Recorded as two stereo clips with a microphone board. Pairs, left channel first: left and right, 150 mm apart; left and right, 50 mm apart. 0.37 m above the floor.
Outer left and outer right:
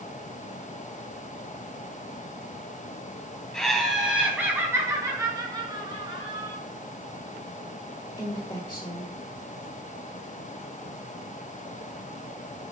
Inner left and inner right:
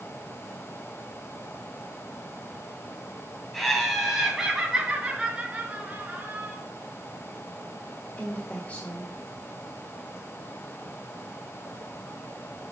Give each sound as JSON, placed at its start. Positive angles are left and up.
{"t": 3.5, "sound": "laughter", "side_deg": 5, "distance_m": 2.5}
{"t": 8.2, "sound": "a woman speaking", "side_deg": 30, "distance_m": 1.4}